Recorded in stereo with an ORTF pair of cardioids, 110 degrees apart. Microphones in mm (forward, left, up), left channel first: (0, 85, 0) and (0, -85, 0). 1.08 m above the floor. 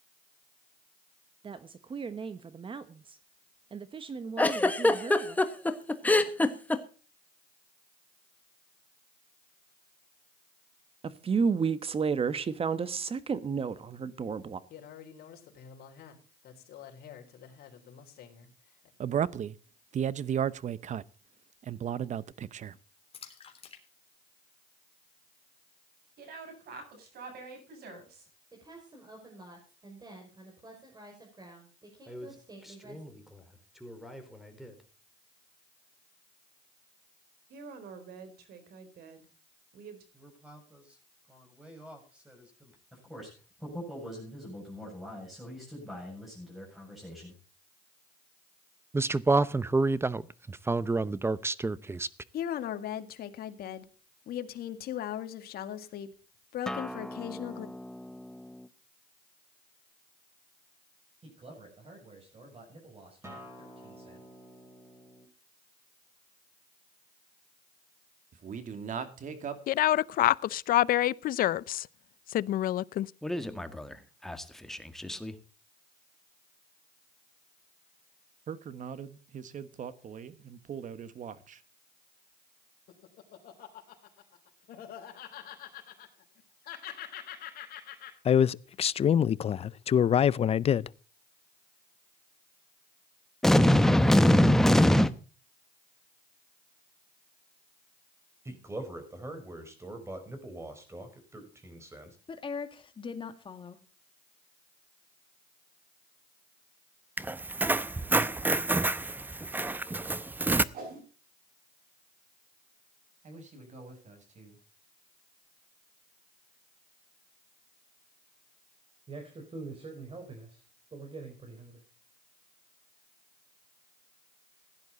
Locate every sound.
1.4 s a woman speaking: 30° right, 1.0 m
4.4 s a giggle: 10° left, 1.4 m
11.0 s a woman speaking: 35° right, 1.3 m
14.7 s a man speaking: 70° left, 4 m
19.0 s a man speaking: 45° right, 0.8 m
23.1 s a splash: 35° left, 3 m
26.2 s a woman speaking: 65° right, 8.5 m
28.5 s a woman speaking: 25° right, 6 m
32.0 s a man speaking: straight ahead, 4.5 m
37.5 s a woman speaking: 70° right, 4 m
40.1 s a man speaking: 5° right, 6.5 m
42.9 s a man speaking: straight ahead, 7 m
48.9 s a man speaking: 15° right, 0.8 m
52.3 s a woman speaking: 65° left, 1.9 m
56.7 s a guitar: 5° left, 1.0 m
61.2 s a man speaking: 35° right, 7 m
63.2 s a guitar: 15° right, 6.5 m
68.3 s a man speaking: 50° right, 3 m
69.7 s a woman speaking: 60° left, 0.6 m
73.2 s a man speaking: straight ahead, 1.8 m
78.5 s a man speaking: 50° right, 1.4 m
82.9 s laughter: 60° left, 4 m
88.2 s a man speaking: 35° left, 0.5 m
93.4 s an explosion: 5° left, 0.9 m
98.5 s a man speaking: 15° right, 4.5 m
102.3 s a woman speaking: 30° left, 2.5 m
107.2 s a squeak: 10° right, 0.6 m
110.7 s a whoosh: 60° right, 7.5 m
113.2 s a man speaking: 45° right, 7 m
119.1 s a man speaking: 35° right, 4.5 m